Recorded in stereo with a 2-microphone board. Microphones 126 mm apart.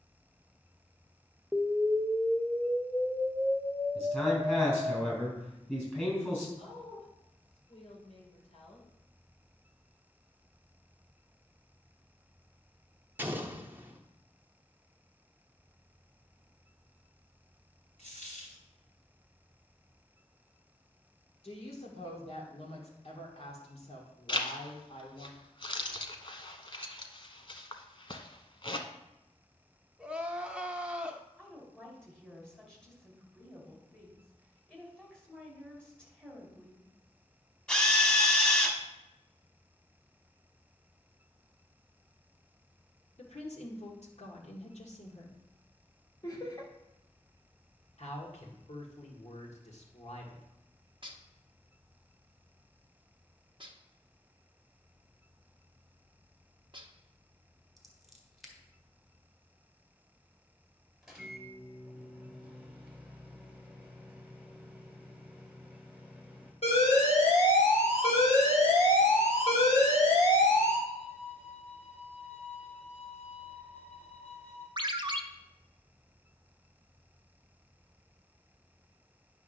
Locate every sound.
1.5 s an explosion: centre (ahead or behind), 0.7 m
4.0 s a man speaking: 10° left (ahead or behind), 4.5 m
6.6 s a woman speaking: 55° left (ahead or behind), 2.5 m
13.2 s an explosion: 15° right (ahead or behind), 0.9 m
18.0 s a dropped coin: 60° left (ahead or behind), 2.5 m
21.4 s a woman speaking: 55° left (ahead or behind), 2 m
24.3 s a zipper: 40° left (ahead or behind), 0.9 m
30.0 s crying: 10° right (ahead or behind), 0.8 m
31.4 s a woman speaking: 5° left (ahead or behind), 2.5 m
37.7 s a drill: 10° left (ahead or behind), 1.4 m
43.2 s a woman speaking: 60° left (ahead or behind), 1.6 m
46.2 s laughter: 30° left (ahead or behind), 1.8 m
48.0 s a man speaking: 60° left (ahead or behind), 1.7 m
51.0 s dishes clattering: 40° right (ahead or behind), 0.8 m
57.8 s scissors: centre (ahead or behind), 1.8 m
61.0 s a microwave: centre (ahead or behind), 3 m
66.6 s an alarm: 60° left (ahead or behind), 2.5 m
70.9 s a violin: 65° left (ahead or behind), 2 m
74.8 s a ringtone: 35° right (ahead or behind), 0.7 m